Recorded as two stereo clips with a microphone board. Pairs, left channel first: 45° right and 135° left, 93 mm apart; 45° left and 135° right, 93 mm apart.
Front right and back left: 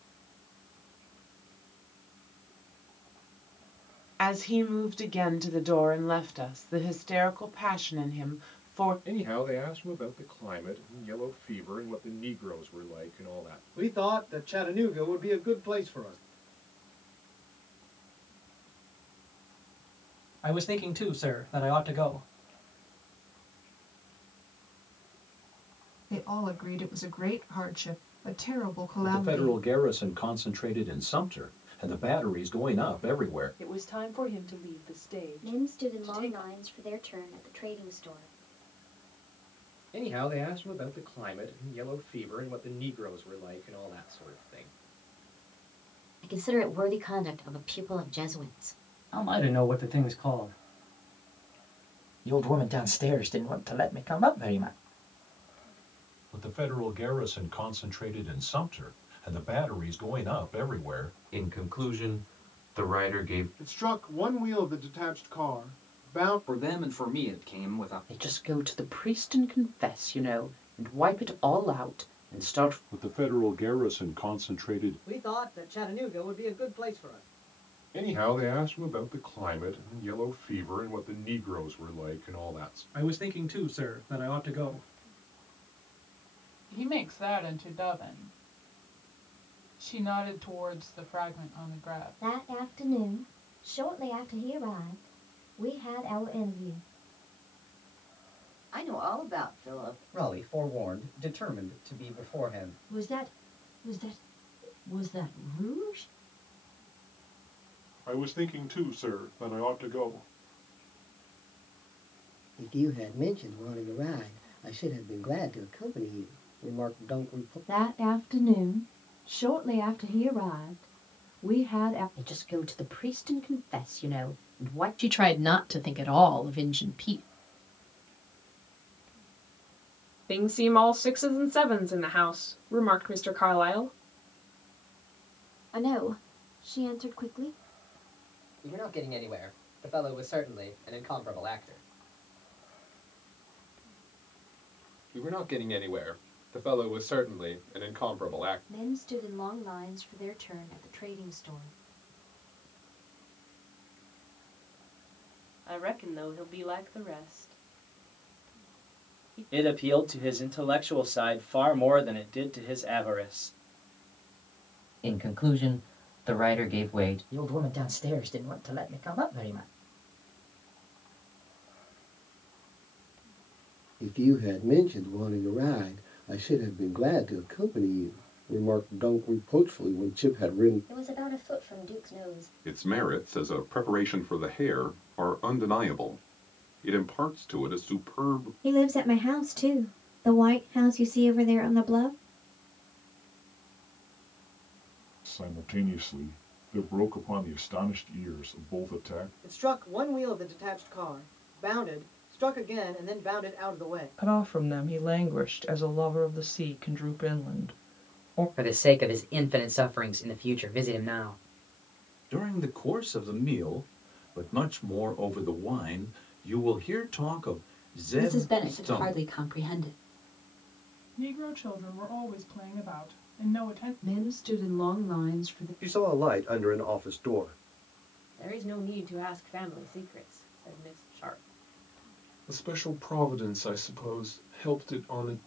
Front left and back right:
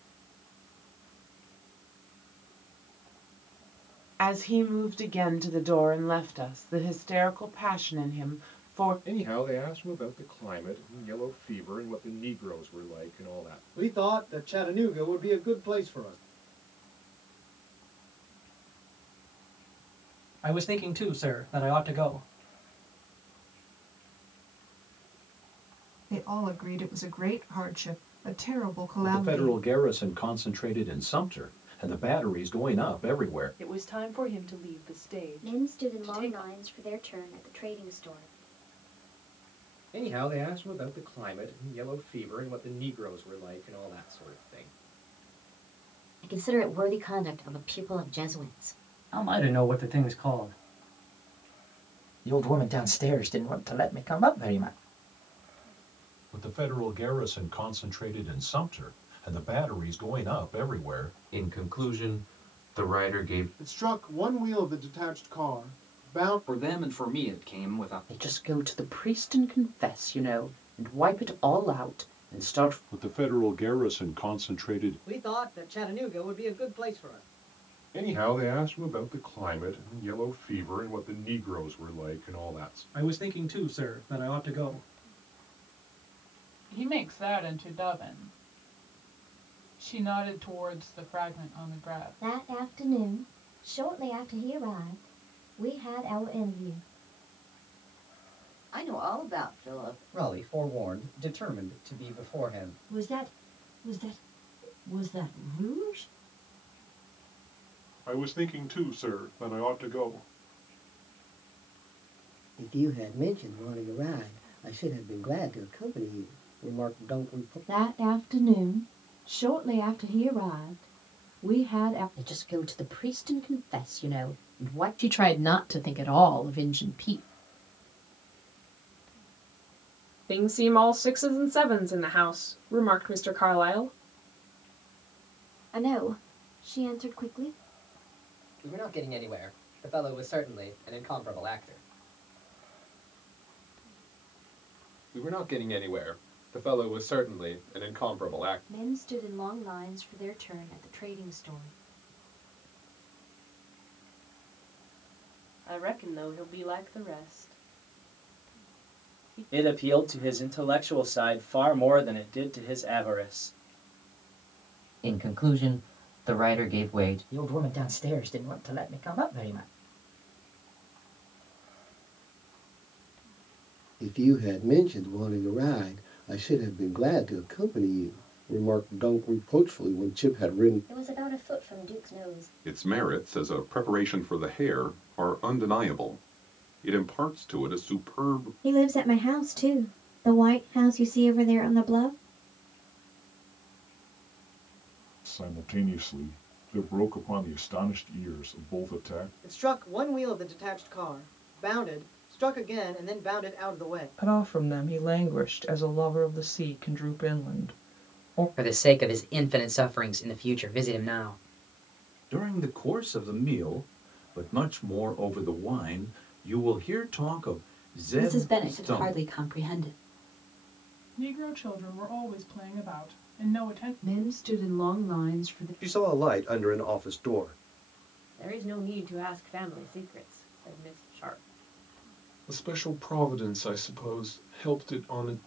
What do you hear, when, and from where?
4.2 s a woman speaking: 135° right, 1.0 m
9.1 s a man speaking: 10° left, 1.2 m
13.8 s a man speaking: 160° right, 1.4 m
20.4 s a man speaking: 80° right, 2 m
26.1 s a woman speaking: 75° right, 2 m
29.0 s a man speaking: 10° right, 1.2 m
33.6 s a woman speaking: 55° right, 1.2 m
35.4 s a woman speaking: straight behind, 1.0 m
39.9 s a man speaking: 105° right, 1.2 m
46.2 s a woman speaking: 165° right, 0.9 m
49.1 s a man speaking: 70° right, 1.9 m
52.2 s a man speaking: 5° left, 1.1 m
56.3 s a man speaking: 130° right, 2.0 m
61.3 s a man speaking: 155° right, 2 m
63.6 s a man speaking: 105° right, 1.3 m
66.5 s a man speaking: 40° right, 1.3 m
68.1 s a woman speaking: 165° right, 0.9 m
72.9 s a man speaking: 130° left, 1.2 m
75.1 s a man speaking: 45° right, 1.1 m
77.9 s a man speaking: 90° right, 1.8 m
82.9 s a man speaking: 160° right, 2 m
86.7 s a woman speaking: 80° right, 2 m
92.2 s a woman speaking: 95° right, 1.9 m
98.7 s a woman speaking: 145° right, 1.6 m
100.1 s a man speaking: 110° right, 1.8 m
102.9 s a woman speaking: 75° right, 2 m
108.1 s a man speaking: 30° right, 1.4 m
112.6 s a man speaking: 105° right, 0.9 m
117.7 s a woman speaking: 110° right, 1.1 m
122.2 s a woman speaking: 120° right, 1.4 m
125.0 s a woman speaking: 35° left, 0.9 m
130.3 s a woman speaking: 120° right, 1.1 m
135.7 s a woman speaking: 65° right, 1.7 m
138.6 s a man speaking: 90° right, 1.9 m
145.1 s a man speaking: 170° right, 1.0 m
148.7 s a woman speaking: 80° right, 2 m
155.7 s a woman speaking: 150° right, 1.2 m
159.5 s a man speaking: 155° right, 1.1 m
165.0 s a man speaking: 110° right, 1.9 m
167.3 s a man speaking: 170° left, 1.2 m
174.0 s a man speaking: 140° left, 1.2 m
180.9 s a woman speaking: 80° right, 2 m
182.7 s a man speaking: 75° right, 0.9 m
188.6 s a woman speaking: 160° right, 1.5 m
195.2 s a man speaking: 5° left, 1.2 m
199.4 s a man speaking: 145° left, 0.9 m
204.2 s a woman speaking: 15° left, 0.9 m
208.6 s a man speaking: 120° left, 0.9 m
212.3 s a man speaking: 100° right, 1.3 m
218.2 s a woman speaking: 80° right, 1.6 m
221.2 s a woman speaking: 40° right, 1.8 m
224.0 s a woman speaking: 75° right, 2 m
225.8 s a man speaking: 135° left, 1.0 m
228.4 s a woman speaking: 75° right, 1.1 m
232.5 s a man speaking: 25° right, 1.1 m